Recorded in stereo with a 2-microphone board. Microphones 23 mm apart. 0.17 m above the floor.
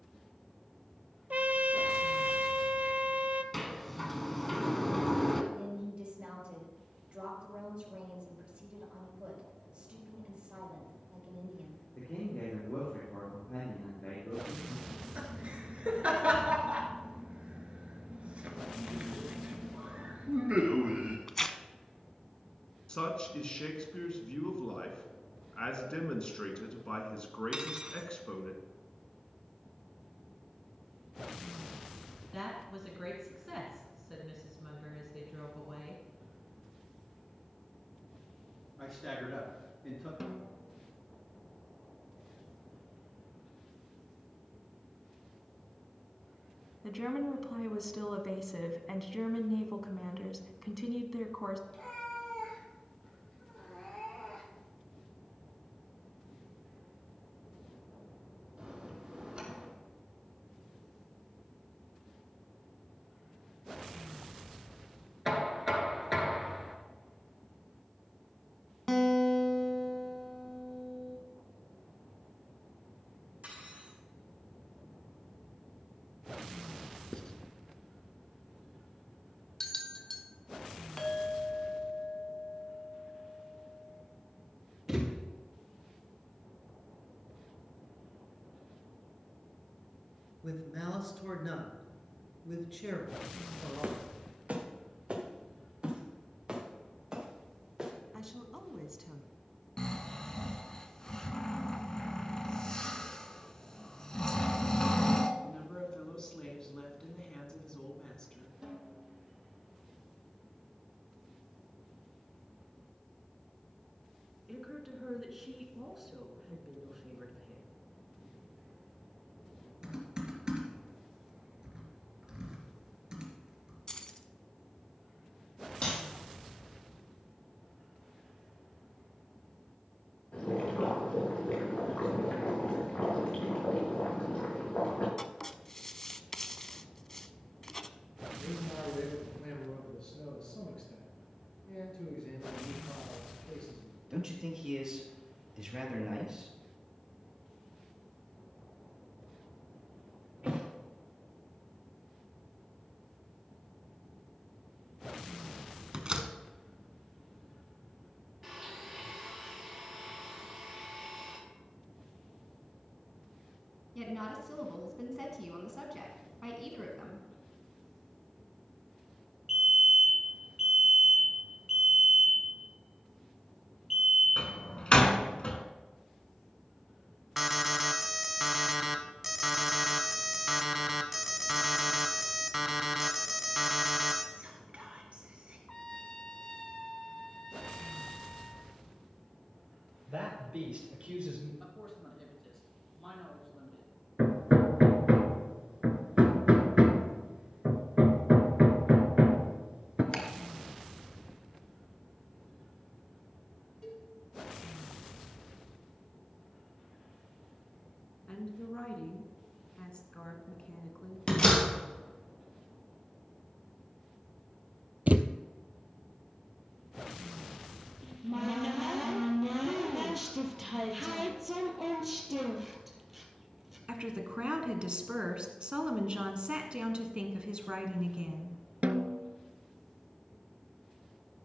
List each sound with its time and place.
1.3 s a trumpet: 85° right, 0.6 m
3.5 s a sliding door: 10° left (ahead or behind), 1.1 m
5.5 s a woman speaking: 45° right (ahead or behind), 4 m
12.0 s a man speaking: 60° left (ahead or behind), 3 m
14.9 s laughter: 60° right (ahead or behind), 2.5 m
21.3 s tearing paper: 15° left (ahead or behind), 0.5 m
22.9 s a man speaking: 35° left (ahead or behind), 1.8 m
27.5 s cutlery clinking: 35° right (ahead or behind), 0.8 m
32.3 s a woman speaking: 5° right (ahead or behind), 1.7 m
38.8 s a man speaking: 5° left (ahead or behind), 2.5 m
40.2 s a snare drum: 10° right (ahead or behind), 1.3 m
46.8 s a woman speaking: centre (ahead or behind), 1.0 m
51.7 s a cat meowing: 30° left (ahead or behind), 3.5 m
58.6 s a bell: 40° right (ahead or behind), 4 m
65.2 s knocking: 5° right (ahead or behind), 2.0 m
68.9 s a guitar: 10° left (ahead or behind), 1.0 m
73.4 s cutlery clinking: 70° right (ahead or behind), 5.5 m
77.1 s writing: 35° left (ahead or behind), 0.8 m
79.6 s a bell: 20° left (ahead or behind), 1.1 m
81.0 s a clink: 25° left (ahead or behind), 1.2 m
84.9 s a thud: 20° right (ahead or behind), 5 m
90.4 s a man speaking: 5° right (ahead or behind), 2 m
93.8 s footsteps: 75° right (ahead or behind), 2 m; by 97.9 s 20° right (ahead or behind), 5 m
98.1 s a woman speaking: 15° right (ahead or behind), 1.1 m
99.8 s snoring: 30° left (ahead or behind), 0.9 m
105.4 s a woman speaking: 30° left (ahead or behind), 1.8 m
108.6 s a snare drum: 25° right (ahead or behind), 4.5 m
114.5 s a woman speaking: 10° right (ahead or behind), 2 m
119.8 s typing on a keyboard: 30° right (ahead or behind), 2.5 m
123.9 s keys jangling: 30° left (ahead or behind), 0.8 m
125.8 s a clap: 45° left (ahead or behind), 4.5 m
130.3 s boiling: 60° left (ahead or behind), 5.5 m
135.2 s writing: 20° left (ahead or behind), 0.5 m
138.4 s a man speaking: 35° left (ahead or behind), 2.5 m
144.1 s a man speaking: 25° right (ahead or behind), 3.5 m
150.4 s a thud: 55° right (ahead or behind), 3 m
155.9 s a door slam: 35° right (ahead or behind), 1.1 m
158.4 s a blender: 5° right (ahead or behind), 5 m
163.9 s a woman speaking: centre (ahead or behind), 1.5 m
169.5 s a fire alarm: 15° right (ahead or behind), 2.5 m
174.4 s a door slam: 45° left (ahead or behind), 1.1 m
177.4 s an alarm: 10° right (ahead or behind), 0.8 m
184.3 s whispering: 55° right (ahead or behind), 3 m
185.7 s a trumpet: 35° left (ahead or behind), 0.7 m
190.1 s a man speaking: 45° right (ahead or behind), 4.5 m
191.6 s a man speaking: 10° left (ahead or behind), 4 m
194.2 s hammering: 45° right (ahead or behind), 1.2 m
200.1 s ticking: 45° left (ahead or behind), 1.2 m
203.8 s a cowbell: 25° left (ahead or behind), 4 m
208.3 s a woman speaking: 45° left (ahead or behind), 1.8 m
211.3 s a door slam: 40° left (ahead or behind), 3 m
215.1 s a thud: 85° right, 0.5 m
218.0 s a cupboard door: 10° right (ahead or behind), 1.7 m
223.9 s a woman speaking: 45° right (ahead or behind), 1.3 m
228.8 s a snare drum: 70° right (ahead or behind), 0.5 m